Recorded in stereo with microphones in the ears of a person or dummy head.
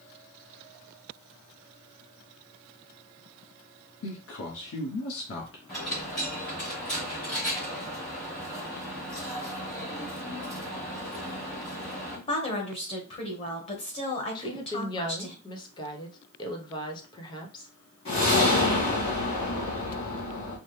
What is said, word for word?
Because you must not. Father understood pretty well, but still I couldn't talk young, much to him. Misguided, ill-advised, perhaps.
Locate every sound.
4.0 s a man speaking: 80° left, 0.9 m
5.7 s a dropped coin: 25° left (ahead or behind), 1.6 m
12.3 s a woman speaking: 35° left (ahead or behind), 1.2 m
14.3 s a woman speaking: 20° left (ahead or behind), 1.0 m
18.1 s a whoosh: 45° left (ahead or behind), 2.5 m